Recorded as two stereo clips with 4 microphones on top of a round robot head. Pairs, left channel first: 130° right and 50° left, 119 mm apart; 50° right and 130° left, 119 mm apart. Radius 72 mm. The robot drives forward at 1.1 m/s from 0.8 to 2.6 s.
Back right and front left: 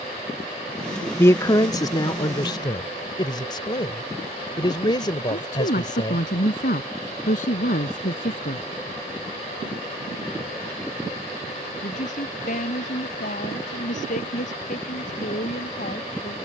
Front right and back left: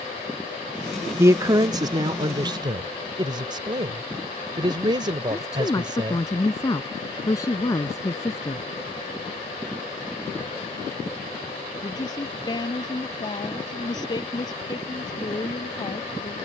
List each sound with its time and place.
1.2 s a man speaking: straight behind
5.3 s a woman speaking: 115° right
11.8 s a woman speaking: 110° right